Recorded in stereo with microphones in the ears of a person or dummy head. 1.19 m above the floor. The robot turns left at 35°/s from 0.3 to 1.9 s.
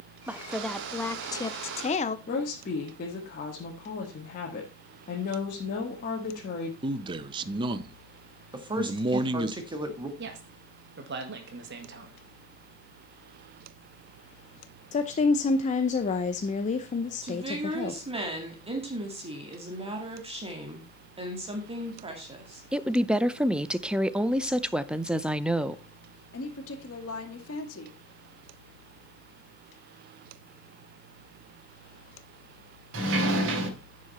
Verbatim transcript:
But for that black-tipped tail... Roast beef is a cosmopolitan habit and knows no arbitrary... Food there is none. The first the morning articulate... Is... Yes, replied Link in the same tone. Such things sometimes arise merely from the state of the hill. To vigorous men, intimacy is a matter of shame and something precious. It would be better for me to carry only such weapons as I know. Any particular line you fancy?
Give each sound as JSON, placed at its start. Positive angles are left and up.
{"t": 0.3, "sound": "a woman speaking", "azimuth_deg": -160, "distance_m": 0.8}
{"t": 2.3, "sound": "a woman speaking", "side_deg": 45, "distance_m": 1.8}
{"t": 6.8, "sound": "a man speaking", "side_deg": -25, "distance_m": 0.7}
{"t": 8.5, "sound": "a man speaking", "side_deg": -25, "distance_m": 1.7}
{"t": 10.2, "sound": "a woman speaking", "side_deg": -60, "distance_m": 1.7}
{"t": 14.9, "sound": "a woman speaking", "side_deg": 40, "distance_m": 0.7}
{"t": 17.2, "sound": "a woman speaking", "side_deg": -30, "distance_m": 2.0}
{"t": 22.7, "sound": "a woman speaking", "side_deg": 0, "distance_m": 0.5}
{"t": 26.3, "sound": "a woman speaking", "side_deg": 80, "distance_m": 2.5}
{"t": 32.9, "sound": "a sliding door", "side_deg": -70, "distance_m": 2.5}